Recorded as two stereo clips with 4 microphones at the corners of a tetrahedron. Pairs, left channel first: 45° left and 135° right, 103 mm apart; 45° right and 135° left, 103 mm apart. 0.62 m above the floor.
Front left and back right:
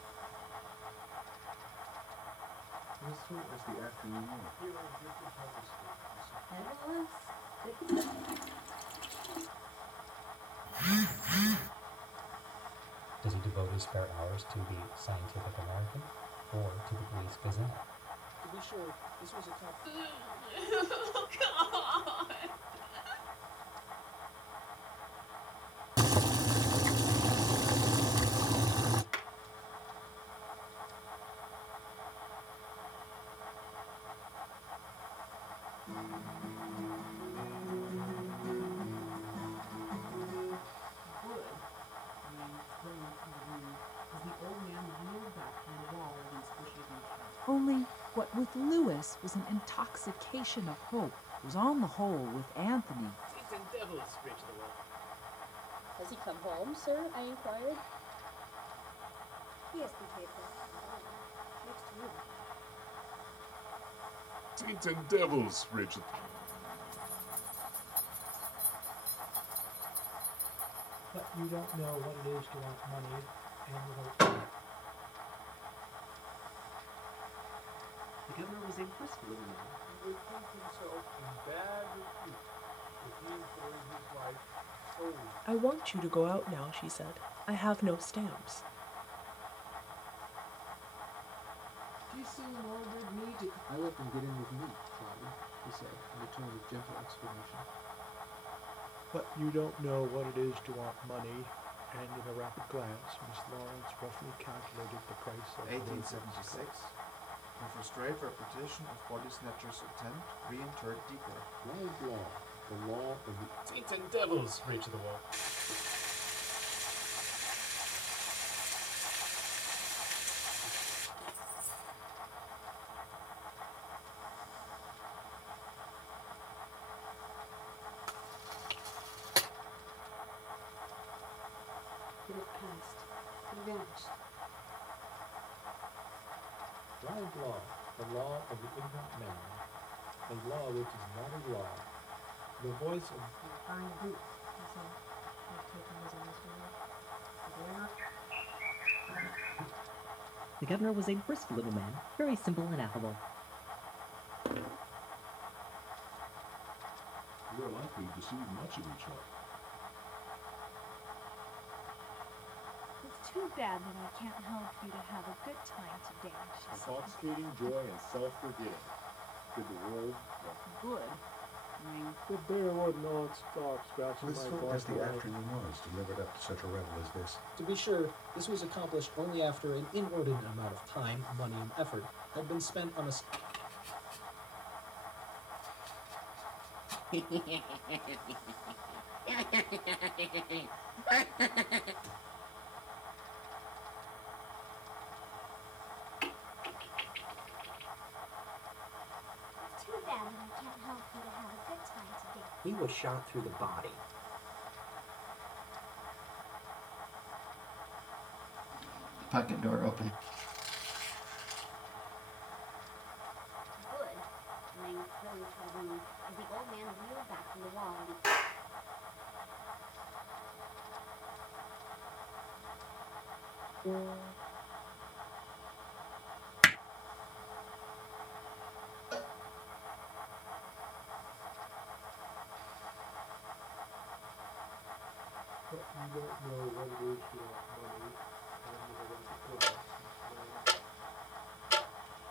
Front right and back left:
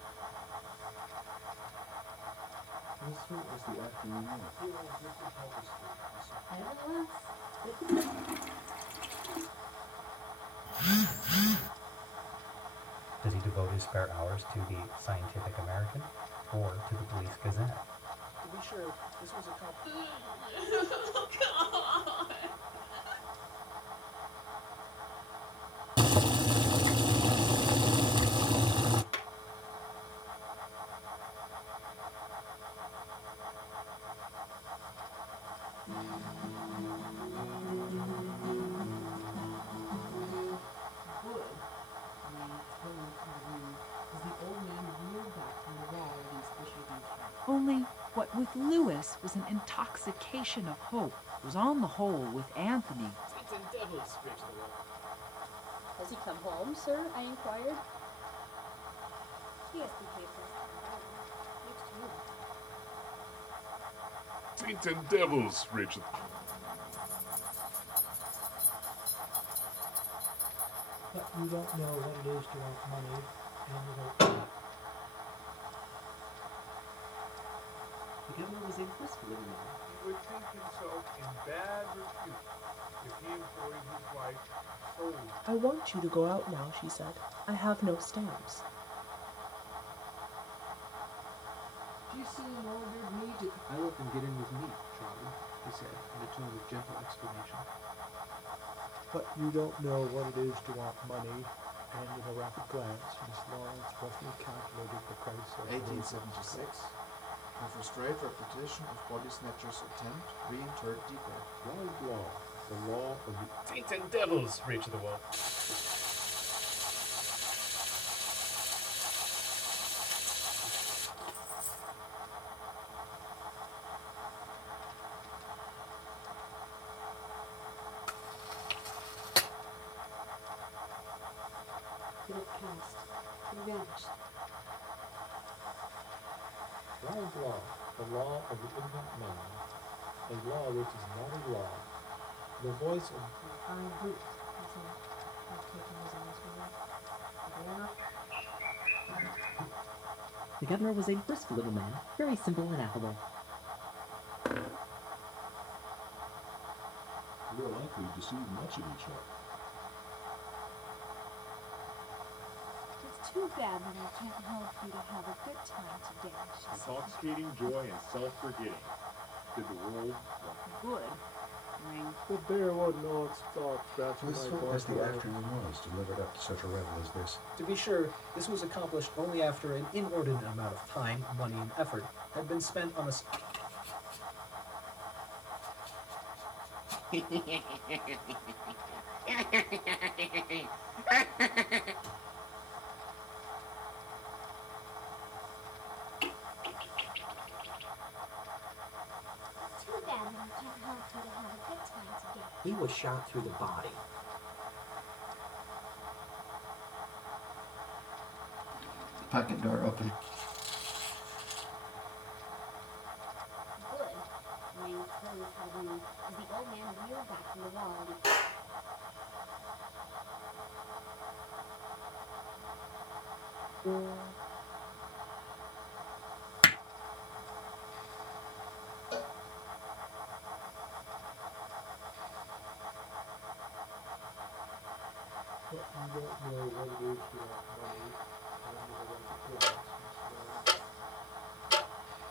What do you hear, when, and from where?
3.0 s a man speaking: 40° right, 9 m; by 4.5 s 45° right, 10 m
4.6 s a man speaking: 30° right, 4 m
6.5 s a woman speaking: 65° right, 6 m
7.8 s a toilet flushing: 60° left, 0.9 m
10.7 s a phone buzzing: 65° right, 1.6 m
13.2 s a man speaking: 120° right, 3.5 m
18.4 s a man speaking: 115° right, 2.0 m
19.9 s crying: 45° right, 5 m
26.0 s boiling: 175° left, 0.8 m
29.1 s a clap: 45° right, 5.5 m
35.9 s a guitar: 50° right, 8.5 m
41.0 s a woman speaking: 65° right, 6.5 m
47.5 s a woman speaking: 60° left, 0.6 m
53.3 s a man speaking: 60° right, 3 m
56.0 s a woman speaking: 90° right, 3.5 m
59.7 s a woman speaking: 15° right, 1.9 m
64.6 s a man speaking: 155° right, 1.1 m
66.1 s a zipper: 60° right, 3 m
71.1 s a man speaking: 20° right, 5 m
74.2 s a door slam: 50° right, 6.5 m
78.3 s a man speaking: 30° right, 6.5 m
79.9 s a man speaking: 125° right, 2.5 m
85.5 s a woman speaking: 130° left, 0.8 m
92.1 s a woman speaking: 45° right, 6.5 m
93.7 s a woman speaking: 160° right, 1.4 m
99.1 s a man speaking: 145° left, 0.7 m
105.7 s a man speaking: 60° right, 3.5 m
111.6 s a man speaking: 110° right, 1.6 m
113.7 s a man speaking: 125° right, 2.5 m
115.3 s frying: 50° right, 7 m
121.2 s keys jangling: 25° right, 0.9 m
128.1 s chewing: 85° right, 2.5 m
132.3 s a woman speaking: 45° right, 6.5 m
137.0 s a man speaking: 25° right, 2 m
143.4 s a woman speaking: 65° right, 5 m
148.0 s a bird: 55° right, 8.5 m
150.6 s a man speaking: 35° right, 0.9 m
154.4 s a dropped coin: 140° right, 0.6 m
157.5 s a man speaking: 25° right, 5 m
163.0 s a woman speaking: 120° left, 0.9 m
166.7 s a man speaking: 115° right, 1.1 m
170.7 s a woman speaking: 10° left, 0.9 m
172.3 s a man speaking: 15° left, 1.4 m
174.2 s a man speaking: 25° right, 3 m
177.6 s a man speaking: 115° right, 2.5 m
183.3 s chopping: 40° right, 4 m
187.1 s laughter: 30° left, 1.3 m
192.0 s a squeak: 65° right, 5 m
196.2 s a crack: 35° right, 8.5 m
199.6 s a woman speaking: 50° right, 6.5 m
202.6 s a man speaking: 70° right, 2 m
208.7 s a sliding door: 80° right, 0.6 m
210.2 s a squeak: 35° right, 8 m
213.8 s a woman speaking: 35° right, 2.5 m
218.2 s a clap: 35° right, 4.5 m
223.8 s a piano: 5° right, 0.5 m
226.6 s hammering: 40° right, 0.8 m
229.1 s a cowbell: 55° right, 6 m
235.7 s a man speaking: 60° right, 7.5 m
239.6 s ticking: 15° right, 1.9 m